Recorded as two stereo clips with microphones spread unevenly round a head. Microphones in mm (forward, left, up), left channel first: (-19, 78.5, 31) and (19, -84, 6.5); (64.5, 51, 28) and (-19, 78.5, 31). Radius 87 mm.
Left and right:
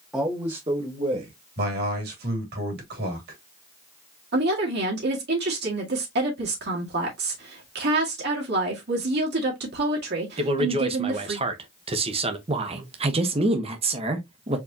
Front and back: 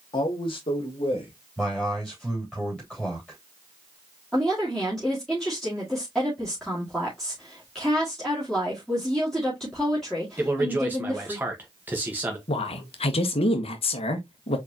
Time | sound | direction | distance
0.1 | a man speaking | 5° left | 1.0 m
1.6 | a man speaking | 100° right | 3 m
4.3 | a woman speaking | 105° right | 2.0 m
10.4 | a man speaking | 125° right | 1.1 m
12.5 | a woman speaking | 20° right | 1.1 m